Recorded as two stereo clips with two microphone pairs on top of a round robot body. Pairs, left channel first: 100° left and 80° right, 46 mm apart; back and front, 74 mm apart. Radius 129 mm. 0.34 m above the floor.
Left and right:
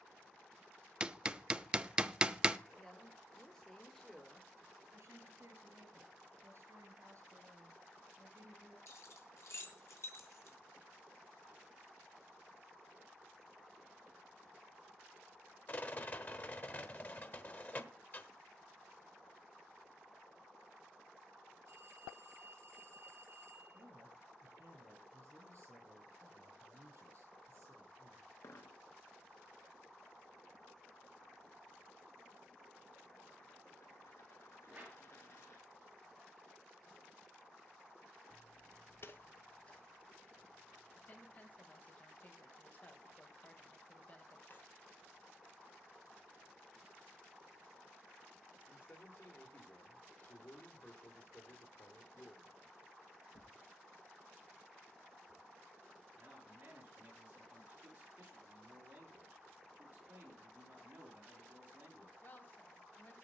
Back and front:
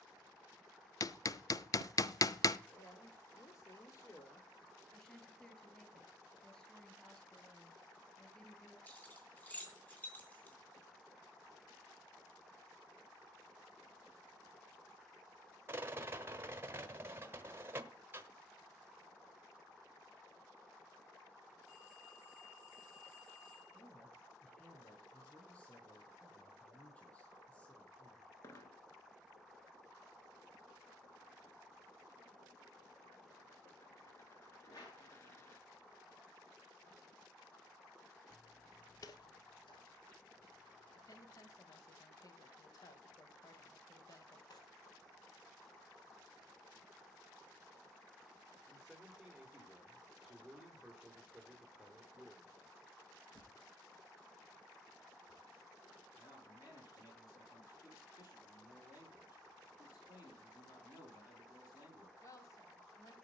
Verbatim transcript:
seventeen eighty-one, Sir William Herschel discovered the planet Earth. Now I manage to make myself understood sufficiently in your language to explain what you do not know in other girls' language. Well said. And let's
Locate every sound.
1.0 s hammering: 155° right, 0.8 m
2.7 s a woman speaking: 165° left, 1.8 m
4.9 s a woman speaking: 105° right, 4.5 m
8.9 s keys jangling: 110° left, 3.5 m
15.7 s a rattle: 55° left, 1.4 m
21.7 s a phone ringing: 125° right, 4.5 m
23.7 s a man speaking: 110° right, 10 m
28.4 s a dropped coin: 125° left, 2 m
34.7 s a whoosh: 145° right, 7 m
38.3 s footsteps: 35° left, 0.8 m; by 42.0 s straight behind, 5 m
41.0 s a woman speaking: 150° left, 2.5 m
44.5 s a drawer: 145° left, 3.5 m
48.7 s a man speaking: 80° left, 2.0 m
53.3 s tearing paper: 125° left, 5 m
56.2 s a man speaking: 145° right, 6.5 m
62.2 s a woman speaking: 140° left, 3 m